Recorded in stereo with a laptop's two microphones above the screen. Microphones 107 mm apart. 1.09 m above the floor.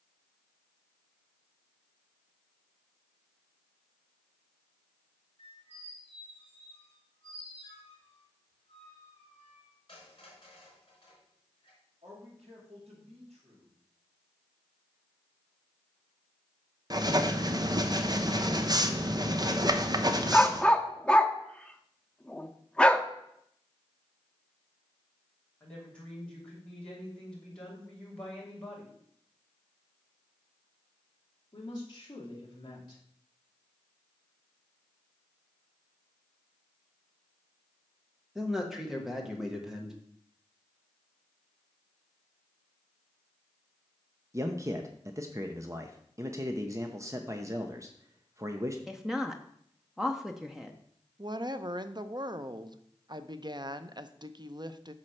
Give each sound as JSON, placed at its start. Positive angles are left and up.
{"t": 5.4, "sound": "a squeak", "side_deg": 50, "distance_m": 3.5}
{"t": 12.0, "sound": "a man speaking", "side_deg": -75, "distance_m": 3.5}
{"t": 16.9, "sound": "writing", "side_deg": -40, "distance_m": 0.6}
{"t": 20.3, "sound": "a dog barking", "side_deg": 10, "distance_m": 0.6}
{"t": 25.6, "sound": "a woman speaking", "side_deg": 10, "distance_m": 2.5}
{"t": 31.5, "sound": "a woman speaking", "side_deg": 45, "distance_m": 2.0}
{"t": 38.4, "sound": "a man speaking", "side_deg": -5, "distance_m": 1.0}
{"t": 44.3, "sound": "a man speaking", "side_deg": -30, "distance_m": 0.6}
{"t": 48.9, "sound": "a woman speaking", "side_deg": -5, "distance_m": 0.6}
{"t": 51.2, "sound": "a woman speaking", "side_deg": -40, "distance_m": 0.6}